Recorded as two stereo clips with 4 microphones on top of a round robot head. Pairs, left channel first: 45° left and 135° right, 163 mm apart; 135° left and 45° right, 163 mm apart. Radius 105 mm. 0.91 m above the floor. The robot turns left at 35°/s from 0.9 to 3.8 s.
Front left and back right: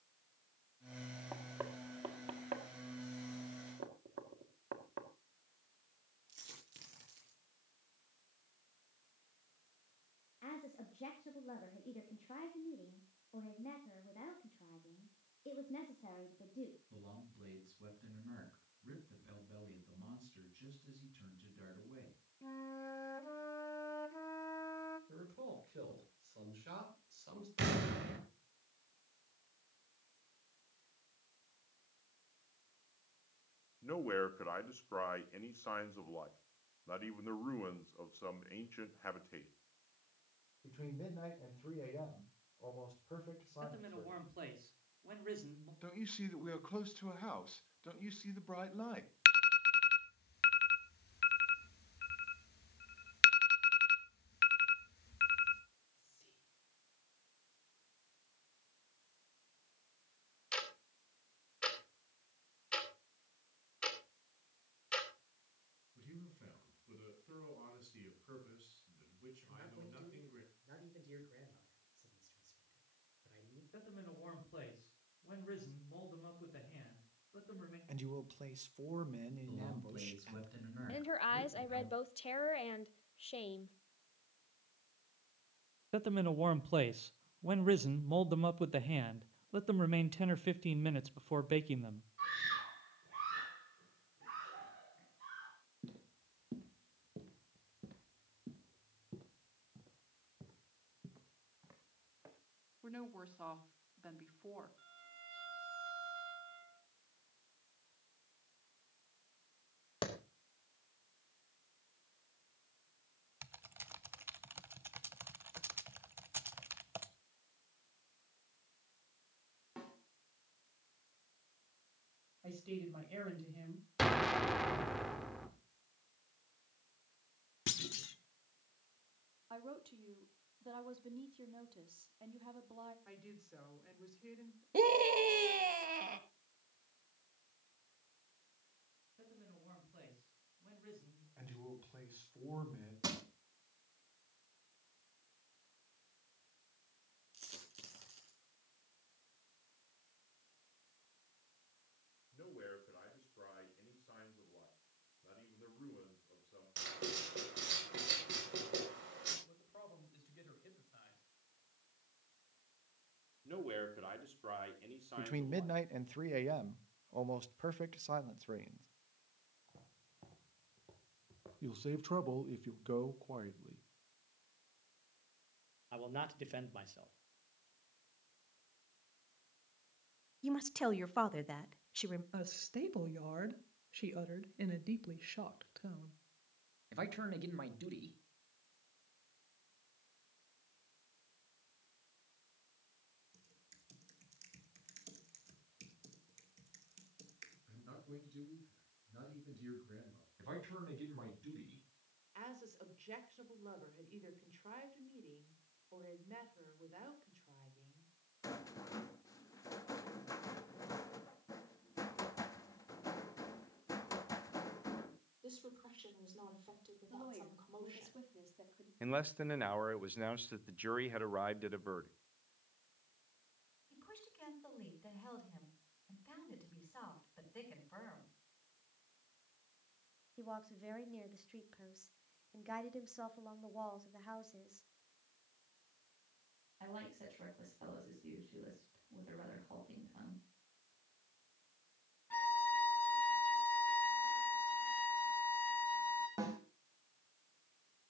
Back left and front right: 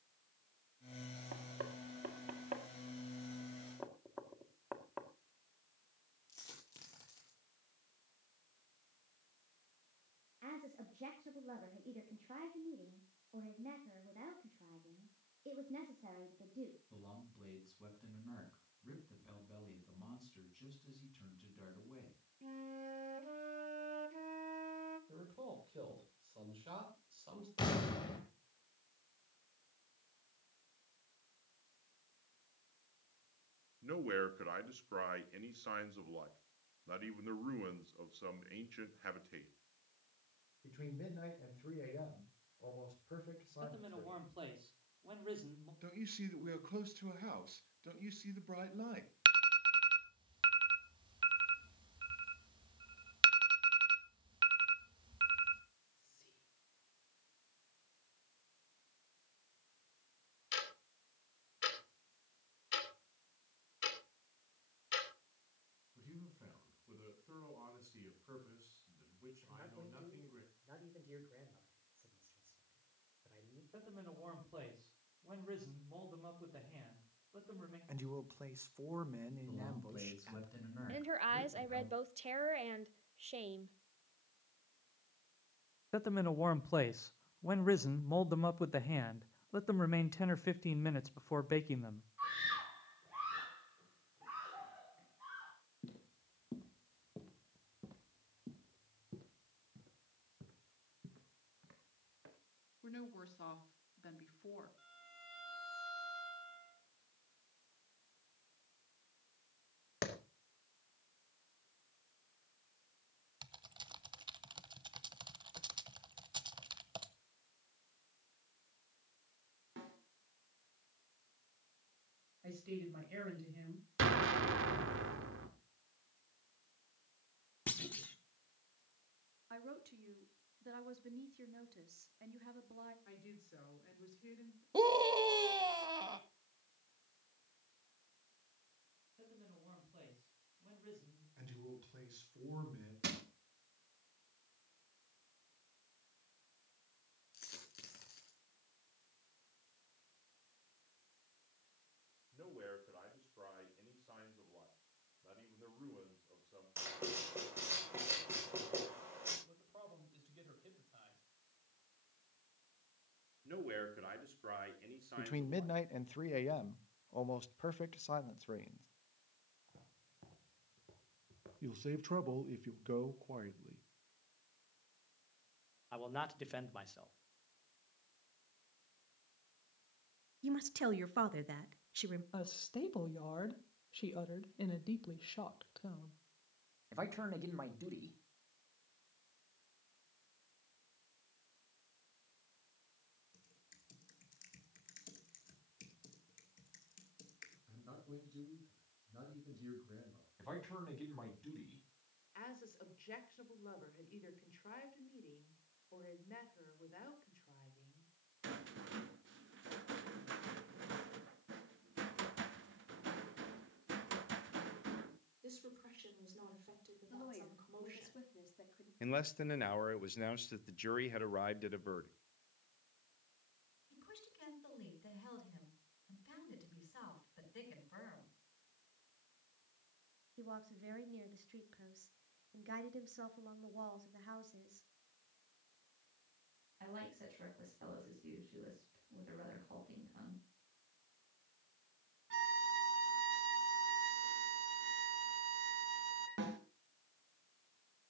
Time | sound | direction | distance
1.3 | knocking | 50° right | 1.9 m
6.3 | a dropped coin | 150° right | 8 m
10.4 | a woman speaking | straight ahead | 2 m
16.9 | a man speaking | 135° right | 8 m
22.4 | a flute | 25° right | 1.2 m
25.1 | a man speaking | 105° right | 6 m
27.6 | an explosion | 160° right | 3 m
33.8 | a man speaking | 30° right | 1.4 m
40.6 | a man speaking | 110° left | 4.5 m
43.6 | a man speaking | 105° right | 3 m
45.8 | a man speaking | 40° right | 1.7 m
49.2 | an alarm | 20° left | 0.8 m
56.0 | whispering | 100° left | 4 m
60.5 | ticking | 130° left | 3 m
66.0 | a man speaking | 120° right | 7 m
69.4 | a man speaking | 125° right | 4.5 m
73.7 | a man speaking | 20° left | 4.5 m
77.9 | a man speaking | 115° right | 1.1 m
79.5 | a man speaking | 150° right | 9 m
80.9 | a woman speaking | 5° right | 0.8 m
85.9 | a man speaking | 160° right | 0.5 m
92.2 | a scream | 125° right | 5 m
95.8 | footsteps | 175° left | 1.3 m
102.8 | a woman speaking | 145° left | 2.5 m
104.8 | a violin | 135° right | 3.5 m
110.0 | a clap | 105° left | 2.5 m
113.4 | typing on a keyboard | 70° right | 0.8 m
119.8 | a snare drum | 50° right | 3.5 m
122.4 | a woman speaking | 80° right | 6.5 m
124.0 | an explosion | 45° right | 1.1 m
127.7 | a clunk | 55° left | 0.8 m
129.5 | a woman speaking | 75° right | 1.6 m
133.1 | a woman speaking | 140° left | 4 m
134.7 | a scream | 110° right | 1.7 m
139.2 | a man speaking | 95° right | 8.5 m
141.4 | a man speaking | 55° right | 5 m
143.0 | crushing | 65° right | 1.7 m
147.3 | a dropped coin | 170° left | 5 m
152.3 | a man speaking | 25° left | 5 m
156.8 | writing | 120° right | 5.5 m
159.4 | a man speaking | 10° left | 4.5 m
163.4 | a man speaking | 80° right | 1.9 m
165.2 | a man speaking | straight behind | 0.6 m
169.7 | footsteps | 85° right | 3.5 m
171.6 | a man speaking | 85° right | 1.0 m
175.9 | a man speaking | 140° right | 1.2 m
180.4 | a woman speaking | 40° right | 0.8 m
182.3 | a woman speaking | 165° right | 1.2 m
186.9 | a man speaking | 120° right | 1.7 m
193.3 | typing on a keyboard | 175° left | 2.5 m
197.7 | a man speaking | 115° right | 9.5 m
200.4 | a man speaking | 140° right | 8.5 m
202.3 | a woman speaking | 175° left | 3 m
208.4 | a rattle | 25° right | 0.6 m
215.4 | a woman speaking | 75° right | 4 m
217.1 | a woman speaking | 170° left | 3 m
219.0 | a man speaking | 145° left | 0.7 m
223.9 | a woman speaking | 125° left | 7.5 m
230.4 | a woman speaking | 50° right | 1.5 m
236.8 | a woman speaking | 85° right | 9.5 m
242.3 | a violin | 35° right | 1.9 m
246.4 | a snare drum | 65° right | 3 m